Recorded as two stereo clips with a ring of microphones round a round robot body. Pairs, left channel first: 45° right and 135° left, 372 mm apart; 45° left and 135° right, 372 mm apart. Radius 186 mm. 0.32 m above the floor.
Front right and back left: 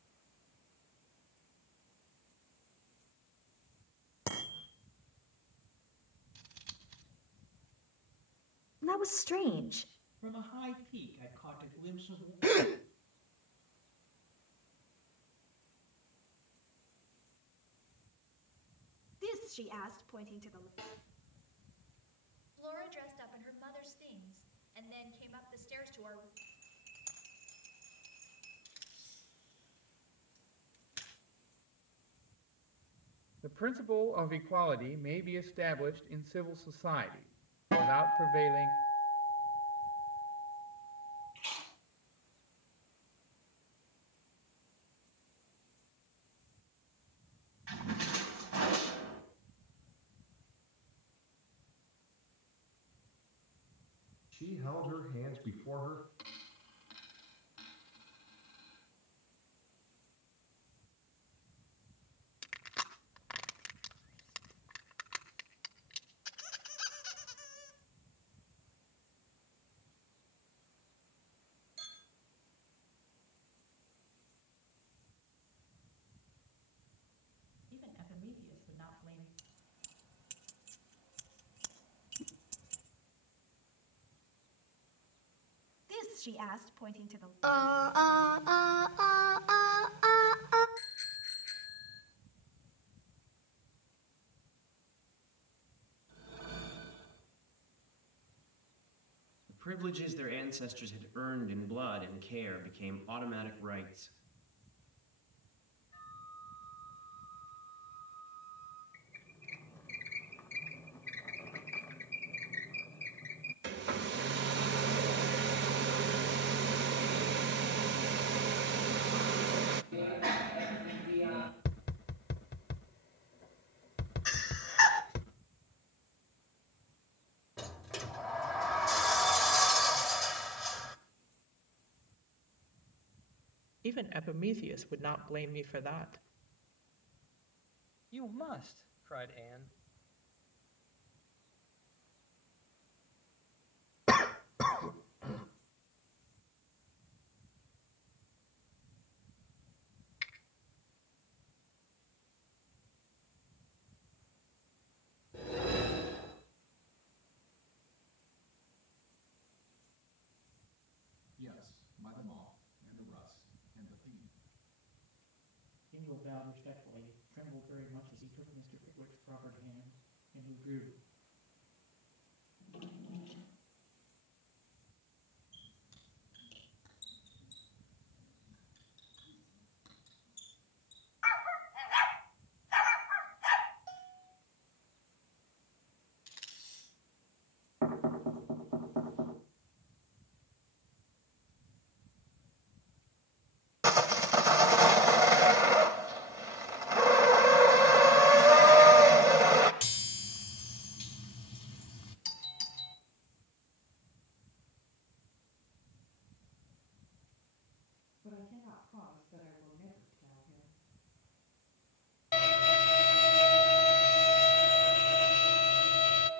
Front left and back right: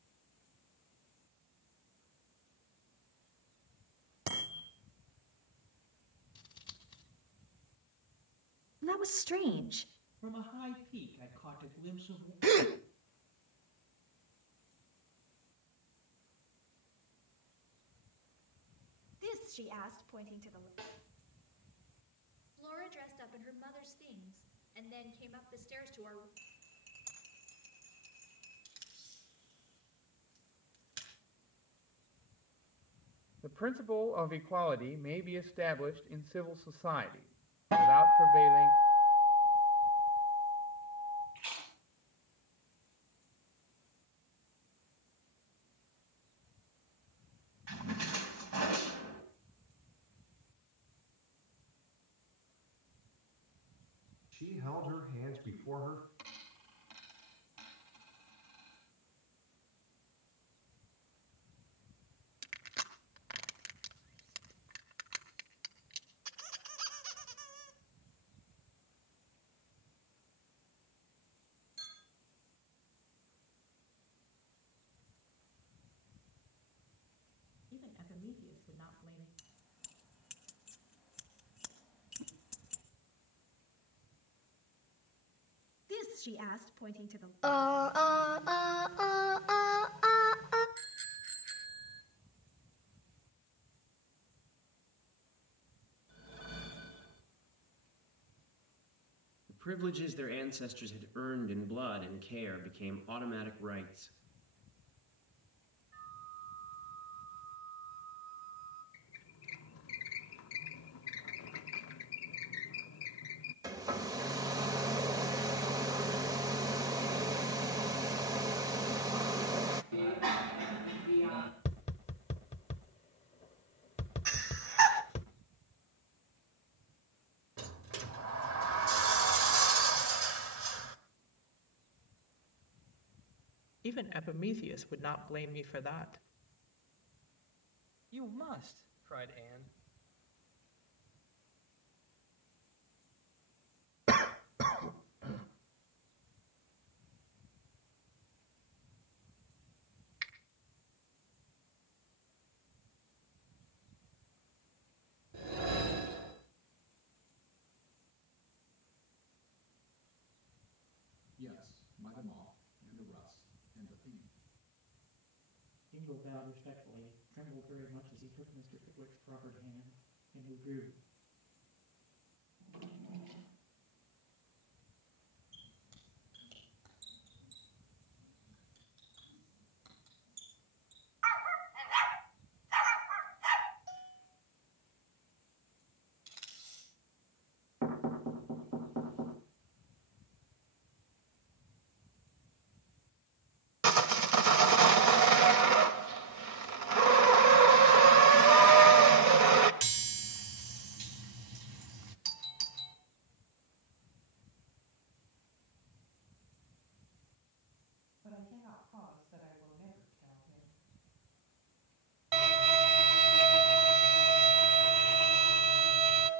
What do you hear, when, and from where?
4.3 s a bicycle bell: 130° right, 7.5 m
6.3 s scissors: 120° left, 1.8 m
8.8 s a woman speaking: 120° right, 1.3 m
10.2 s a man speaking: 175° left, 6 m
12.4 s a gasp: 140° right, 1.5 m
19.2 s a woman speaking: 135° right, 3.5 m
20.8 s a snare drum: 120° right, 7.5 m
22.6 s a woman speaking: 160° left, 5 m
26.4 s cutlery clinking: 175° left, 6.5 m
28.6 s tape being pulled: 140° right, 5 m
33.4 s a man speaking: 145° left, 0.9 m
37.7 s a guitar: 165° right, 8 m
41.4 s chewing: 150° right, 5.5 m
47.7 s a splash: 175° right, 3 m
54.3 s a man speaking: 120° right, 4 m
56.2 s a dropped coin: 100° right, 6.5 m
62.4 s crushing: 130° right, 1.0 m
66.2 s a squeak: 100° right, 2 m
71.8 s a clink: 170° left, 5.5 m
77.7 s a woman speaking: 150° left, 3.5 m
79.4 s keys jangling: 135° left, 1.6 m
82.2 s a whoosh: 150° right, 2 m
85.9 s a woman speaking: 165° left, 2.5 m
87.4 s singing: 135° left, 1.0 m
90.8 s a bicycle bell: 100° right, 3.5 m
96.1 s a whoosh: 175° left, 2 m
99.5 s a man speaking: straight behind, 4.5 m
105.9 s a flute: 120° right, 3 m
108.9 s a squeak: 35° left, 0.6 m
113.6 s a hair dryer: 155° left, 0.5 m
119.9 s a bicycle bell: 160° right, 2.5 m
121.7 s tapping: 10° right, 0.8 m
124.2 s breathing: 90° right, 2.5 m
127.6 s a sliding door: 135° right, 1.0 m
133.8 s a woman speaking: 85° left, 1.2 m
138.1 s a man speaking: 130° right, 1.4 m
144.1 s a cough: 130° right, 1.1 m
150.2 s a finger snap: 105° right, 1.0 m
155.3 s a whoosh: 130° right, 7 m
161.4 s a man speaking: 160° left, 9 m
165.9 s a man speaking: straight behind, 7.5 m
172.6 s a drawer: 100° right, 5.5 m
175.5 s a squeak: 115° right, 10 m
181.2 s a dog barking: 95° right, 1.8 m
183.9 s a bell: 160° left, 7 m
186.3 s tape being pulled: 115° right, 6.5 m
187.8 s knocking: 175° left, 7 m
193.8 s sawing: 145° right, 1.2 m
199.8 s a chime: 120° right, 1.3 m
202.2 s a doorbell: 110° right, 3.5 m
208.2 s a woman speaking: 110° right, 8.5 m
212.3 s a violin: 110° right, 2.5 m